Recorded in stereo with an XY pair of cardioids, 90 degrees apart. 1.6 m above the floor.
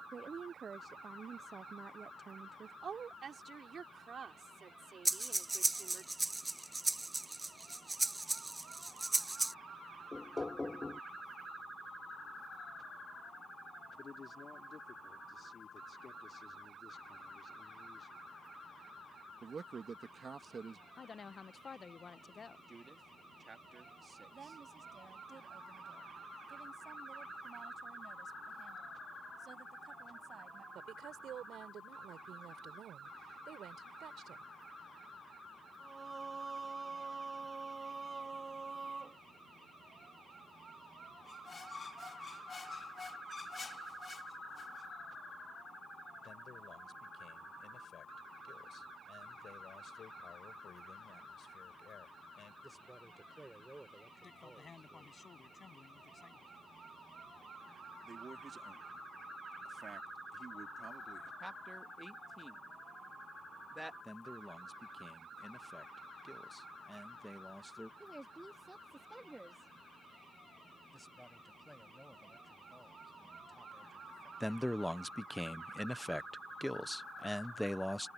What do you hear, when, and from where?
0.1 s a woman speaking: 45° right
2.8 s a woman speaking: 50° right
5.0 s breathing: 15° right
10.1 s knocking: 20° left
14.0 s a man speaking: 45° left
19.4 s a man speaking: 40° right
21.0 s a woman speaking: 45° left
22.7 s a man speaking: 30° right
24.3 s a woman speaking: 45° right
30.8 s a woman speaking: 70° right
35.8 s singing: 30° right
41.2 s a squeak: 40° left
46.2 s a man speaking: 60° left
52.6 s a man speaking: 15° right
54.2 s a man speaking: 40° left
58.0 s a man speaking: 35° right
61.4 s a man speaking: 5° right
64.0 s a man speaking: 5° left
68.0 s a woman speaking: 10° right
70.9 s a man speaking: 5° left
74.4 s a man speaking: 5° left